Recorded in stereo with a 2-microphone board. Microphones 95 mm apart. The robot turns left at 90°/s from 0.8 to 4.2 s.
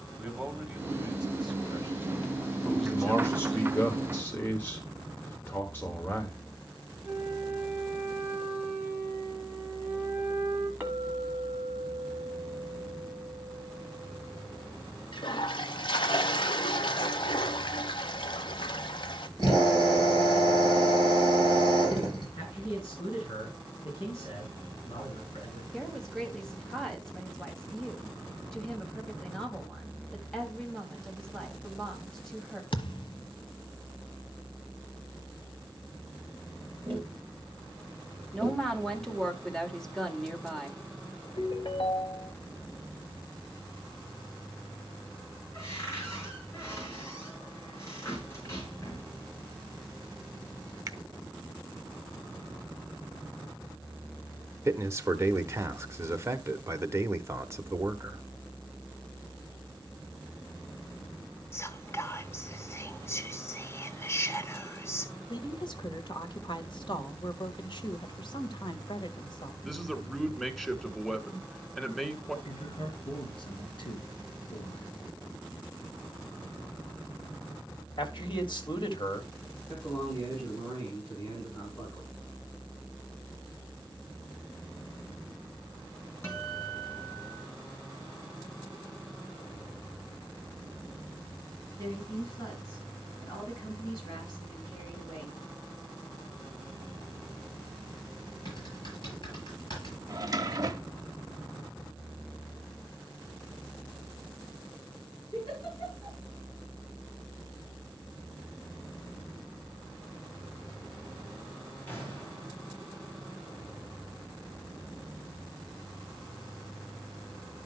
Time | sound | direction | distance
0.2 | a man speaking | 20° right | 2.5 m
2.6 | a man speaking | 175° right | 1.3 m
7.0 | a flute | 20° right (ahead or behind) | 2 m
10.8 | a clink | 20° right (ahead or behind) | 2 m
15.1 | a toilet flushing | 60° left (ahead or behind) | 0.6 m
19.4 | a drill | 50° left (ahead or behind) | 7.5 m
22.4 | a man speaking | 60° left (ahead or behind) | 5.5 m
25.7 | a woman speaking | 5° left (ahead or behind) | 2 m
32.7 | a thud | 60° left (ahead or behind) | 1.1 m
36.9 | tapping | 20° left (ahead or behind) | 8 m
38.3 | a woman speaking | 5° left (ahead or behind) | 1.5 m
41.4 | a ringtone | 60° left (ahead or behind) | 0.9 m
45.5 | a cupboard door | 30° left (ahead or behind) | 5 m
50.9 | a finger snap | 30° right (ahead or behind) | 0.8 m
54.6 | a man speaking | 30° right (ahead or behind) | 0.9 m
61.5 | whispering | 30° left (ahead or behind) | 1.0 m
65.3 | a woman speaking | 55° left (ahead or behind) | 1.4 m
69.6 | a man speaking | 5° left (ahead or behind) | 1.7 m
72.5 | a man speaking | 60° left (ahead or behind) | 6 m
78.0 | a man speaking | 55° left (ahead or behind) | 1.8 m
79.7 | a man speaking | 20° left (ahead or behind) | 4 m
86.2 | a guitar | 25° left (ahead or behind) | 3.5 m
91.8 | a woman speaking | 40° left (ahead or behind) | 6.5 m
98.5 | typing on a keyboard | 55° left (ahead or behind) | 7.5 m
100.1 | a drawer | 40° right (ahead or behind) | 0.8 m
105.3 | a giggle | 45° left (ahead or behind) | 7.5 m
111.9 | an explosion | 20° left (ahead or behind) | 3 m